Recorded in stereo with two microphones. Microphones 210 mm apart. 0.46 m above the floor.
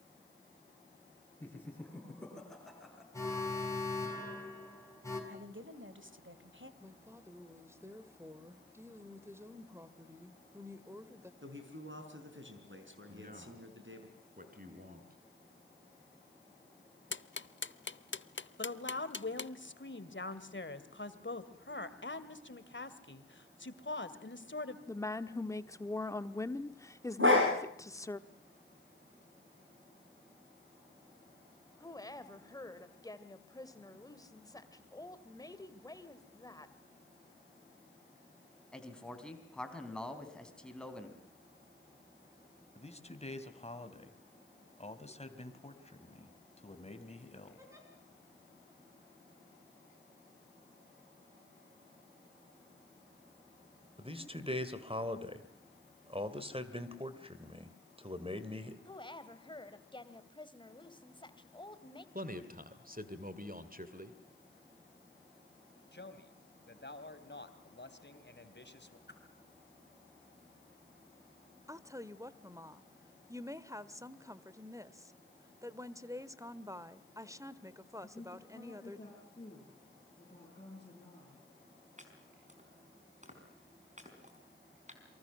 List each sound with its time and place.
1.4 s laughter: 10° left (ahead or behind), 8 m; by 3.0 s centre (ahead or behind), 7.5 m
3.1 s an alarm: 15° left (ahead or behind), 6 m
5.3 s a woman speaking: 65° right (ahead or behind), 1.8 m
6.8 s a woman speaking: 10° right (ahead or behind), 2 m
11.4 s a man speaking: 65° right (ahead or behind), 5.5 m
13.1 s a man speaking: 45° right (ahead or behind), 4.5 m
17.1 s ticking: 65° left (ahead or behind), 0.6 m
18.6 s a woman speaking: 65° left (ahead or behind), 2 m
24.9 s a woman speaking: 15° left (ahead or behind), 1.0 m
27.2 s a dog barking: 70° right (ahead or behind), 8.5 m
31.8 s a woman speaking: 15° left (ahead or behind), 2 m
38.7 s a man speaking: 5° left (ahead or behind), 3.5 m
42.8 s a man speaking: 30° left (ahead or behind), 2.5 m
47.6 s a giggle: 15° right (ahead or behind), 7.5 m
54.0 s a man speaking: 25° right (ahead or behind), 2.5 m
58.9 s a woman speaking: 20° left (ahead or behind), 2 m
62.1 s a man speaking: 45° right (ahead or behind), 2.0 m
65.9 s a man speaking: 55° left (ahead or behind), 3 m
69.1 s a whoosh: 50° left (ahead or behind), 4 m
71.7 s a woman speaking: 15° right (ahead or behind), 1.1 m
78.0 s a woman speaking: 20° left (ahead or behind), 7 m
82.0 s chopping: 35° right (ahead or behind), 4.5 m